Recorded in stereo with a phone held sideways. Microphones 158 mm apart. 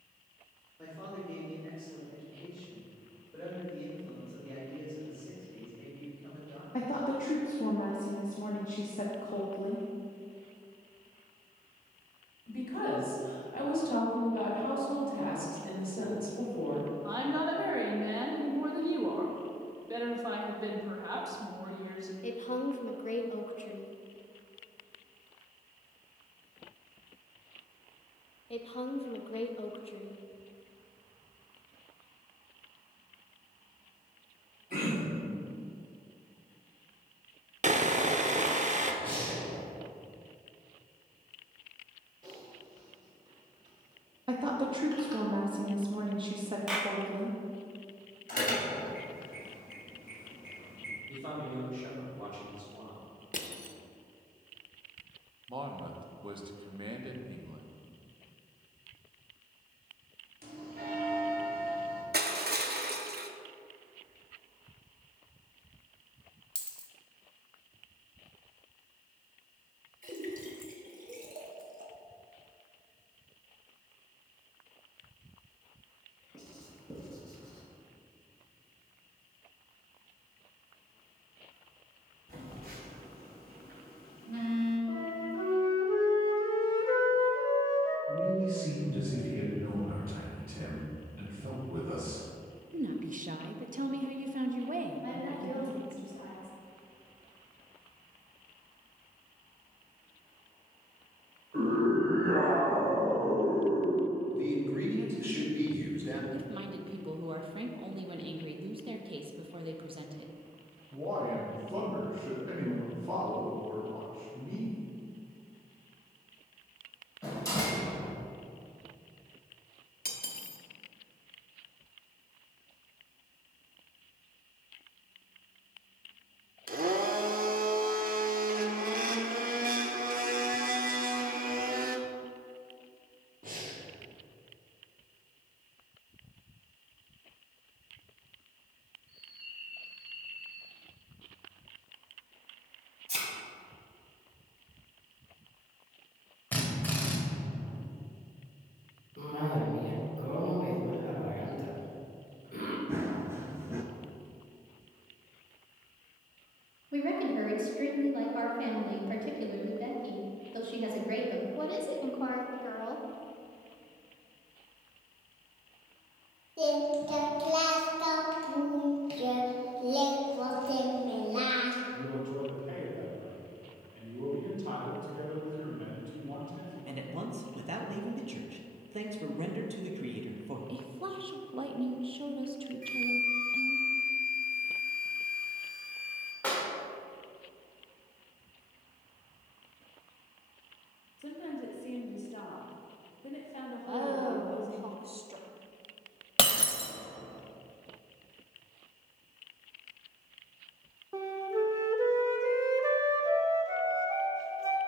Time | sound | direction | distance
0.8 | a man speaking | 5° right (ahead or behind) | 2.5 m
6.7 | a woman speaking | 55° left (ahead or behind) | 0.8 m
12.5 | a woman speaking | 60° left (ahead or behind) | 2 m
17.0 | a woman speaking | 25° right (ahead or behind) | 1.1 m
22.2 | a woman speaking | 50° left (ahead or behind) | 0.7 m
28.5 | a woman speaking | 40° left (ahead or behind) | 0.6 m
34.7 | throat clearing | 70° right (ahead or behind) | 2.5 m
37.6 | sawing | 50° right (ahead or behind) | 0.5 m
39.0 | breathing | 10° left (ahead or behind) | 2.5 m
42.2 | typing on a keyboard | 25° right (ahead or behind) | 1.5 m
44.3 | a woman speaking | 30° right (ahead or behind) | 0.8 m
46.7 | a clap | 5° right (ahead or behind) | 0.9 m
48.3 | an alarm | 60° left (ahead or behind) | 2.5 m
51.1 | a man speaking | 55° right (ahead or behind) | 2.5 m
53.3 | crushing | 55° left (ahead or behind) | 0.6 m
55.5 | a man speaking | 30° right (ahead or behind) | 0.7 m
60.4 | a bell | 80° right | 2.5 m
62.1 | crushing | 85° right | 0.6 m
66.5 | a dropped coin | 5° left (ahead or behind) | 1.0 m
70.0 | a splash | 60° right (ahead or behind) | 0.9 m
76.3 | writing | 5° left (ahead or behind) | 2 m
82.3 | a phone buzzing | 75° right (ahead or behind) | 2.5 m
84.9 | a flute | 30° left (ahead or behind) | 1.3 m
88.1 | a man speaking | 70° right (ahead or behind) | 2 m
92.7 | a woman speaking | 55° right (ahead or behind) | 0.6 m
95.0 | a woman speaking | 60° left (ahead or behind) | 3 m
101.5 | a scream | 70° right (ahead or behind) | 2.5 m
104.3 | a man speaking | 15° right (ahead or behind) | 1.7 m
106.3 | a woman speaking | 35° right (ahead or behind) | 0.6 m
110.9 | a man speaking | 20° right (ahead or behind) | 1.4 m
117.2 | a door slam | 20° left (ahead or behind) | 2.5 m
120.0 | cutlery clinking | 70° left (ahead or behind) | 0.8 m
126.7 | a blender | 60° right (ahead or behind) | 0.6 m
133.4 | breathing | 60° right (ahead or behind) | 1.1 m
139.1 | a bird | 20° left (ahead or behind) | 2.5 m
143.1 | a thud | 40° right (ahead or behind) | 1.3 m
146.5 | a drill | 10° left (ahead or behind) | 1.3 m
149.2 | a cough | 65° left (ahead or behind) | 2.5 m
152.9 | running footsteps | 15° right (ahead or behind) | 0.8 m
156.9 | a woman speaking | 60° right (ahead or behind) | 1.5 m
161.6 | a woman speaking | 25° left (ahead or behind) | 1.0 m
166.6 | singing | 35° right (ahead or behind) | 1.2 m
171.9 | a man speaking | 55° right (ahead or behind) | 1.8 m
176.9 | a man speaking | 45° right (ahead or behind) | 0.7 m
180.7 | a woman speaking | 35° right (ahead or behind) | 0.6 m
182.8 | a flute | 60° right (ahead or behind) | 0.6 m
186.4 | a clap | 10° left (ahead or behind) | 1.8 m
191.2 | a woman speaking | 45° left (ahead or behind) | 0.8 m
193.9 | a woman speaking | 40° right (ahead or behind) | 0.7 m
196.4 | breaking glass | 35° left (ahead or behind) | 0.7 m
201.1 | a flute | 25° right (ahead or behind) | 0.7 m